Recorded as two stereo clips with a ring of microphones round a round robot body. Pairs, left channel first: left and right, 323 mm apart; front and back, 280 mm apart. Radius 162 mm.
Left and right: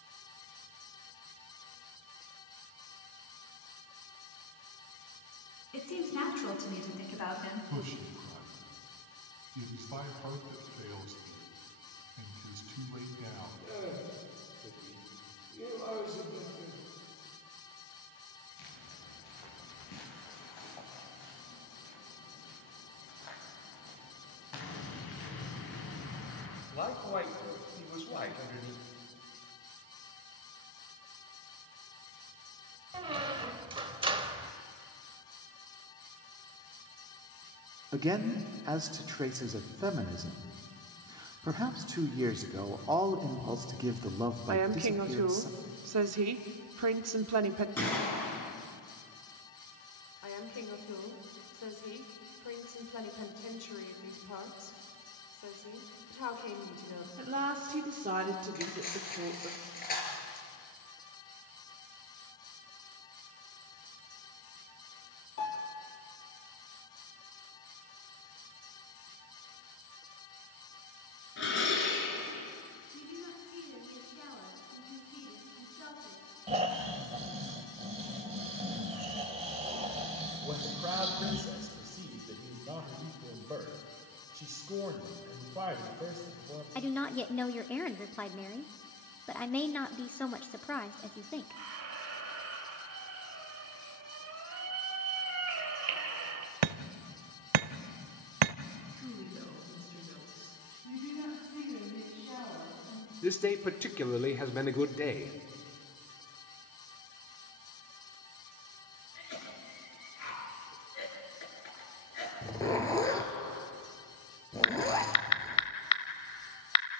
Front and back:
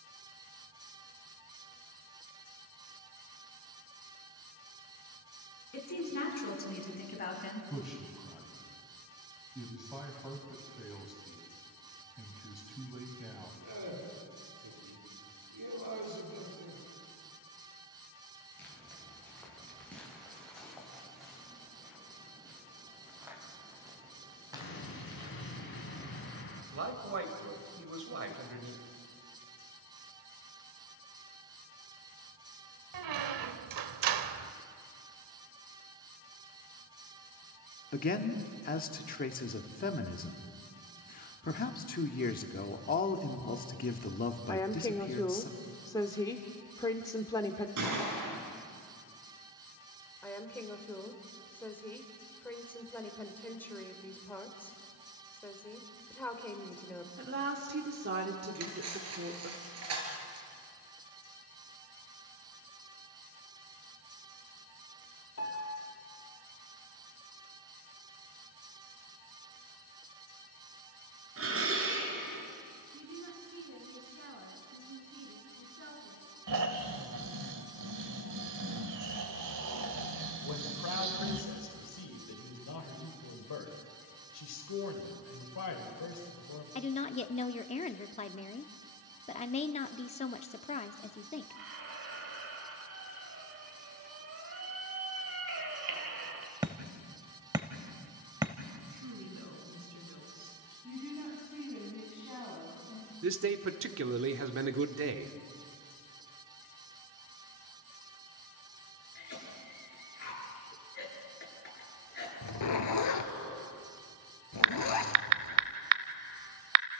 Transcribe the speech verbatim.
It seems natural to me to think about him. Pushing back. It is thy heart that fails thee, and 'tis too late now. Yes, pity. You are significant. Like Whitefoot, he was white underneath. Again, as to traces of feminism. Perhaps two years ago, all impulse to give the love bite I am King O'Toole, some... says he, Prince and Plennypenny. I am King O'Toole, says he, Prince and Plennypenitentiary of these parts, says he. But how came you to know? At last he decided to visit the court of... When the proud princess perceived that he was not her equal in birth, she scorned him and required him first to perform... I do not yet know your errand, replied Mary, but I may not be so much surprised as you think. Truly though, Mister Mills, you do not see that he is shallow and... This day particularly has been a good day.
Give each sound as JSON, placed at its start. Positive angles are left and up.
{"t": 5.7, "sound": "a woman speaking", "azimuth_deg": 50, "distance_m": 6.5}
{"t": 7.7, "sound": "a man speaking", "azimuth_deg": -90, "distance_m": 3.0}
{"t": 13.6, "sound": "a man speaking", "azimuth_deg": 170, "distance_m": 8.5}
{"t": 18.6, "sound": "footsteps", "azimuth_deg": 80, "distance_m": 8.5}
{"t": 24.5, "sound": "an explosion", "azimuth_deg": 40, "distance_m": 3.5}
{"t": 26.7, "sound": "a man speaking", "azimuth_deg": 150, "distance_m": 3.0}
{"t": 32.9, "sound": "a squeak", "azimuth_deg": -165, "distance_m": 0.7}
{"t": 37.9, "sound": "a man speaking", "azimuth_deg": -20, "distance_m": 1.1}
{"t": 44.5, "sound": "a woman speaking", "azimuth_deg": -75, "distance_m": 0.9}
{"t": 47.8, "sound": "a gunshot", "azimuth_deg": 170, "distance_m": 9.5}
{"t": 50.2, "sound": "a woman speaking", "azimuth_deg": 80, "distance_m": 2.0}
{"t": 57.2, "sound": "a woman speaking", "azimuth_deg": -145, "distance_m": 1.5}
{"t": 58.5, "sound": "cutlery clinking", "azimuth_deg": 150, "distance_m": 5.0}
{"t": 65.4, "sound": "a piano", "azimuth_deg": 40, "distance_m": 5.5}
{"t": 71.4, "sound": "dishes clattering", "azimuth_deg": 145, "distance_m": 4.5}
{"t": 72.9, "sound": "a woman speaking", "azimuth_deg": 140, "distance_m": 5.5}
{"t": 76.5, "sound": "snoring", "azimuth_deg": -160, "distance_m": 1.8}
{"t": 80.4, "sound": "a man speaking", "azimuth_deg": -10, "distance_m": 2.0}
{"t": 86.8, "sound": "a woman speaking", "azimuth_deg": 15, "distance_m": 0.7}
{"t": 91.5, "sound": "a squeak", "azimuth_deg": -130, "distance_m": 2.0}
{"t": 96.6, "sound": "hammering", "azimuth_deg": -100, "distance_m": 0.6}
{"t": 98.9, "sound": "a woman speaking", "azimuth_deg": 175, "distance_m": 7.0}
{"t": 100.8, "sound": "a woman speaking", "azimuth_deg": 95, "distance_m": 5.0}
{"t": 103.2, "sound": "a man speaking", "azimuth_deg": 170, "distance_m": 1.1}
{"t": 109.2, "sound": "a cough", "azimuth_deg": 50, "distance_m": 9.5}
{"t": 112.4, "sound": "a zipper", "azimuth_deg": 10, "distance_m": 1.7}
{"t": 114.6, "sound": "typing on a keyboard", "azimuth_deg": 165, "distance_m": 0.8}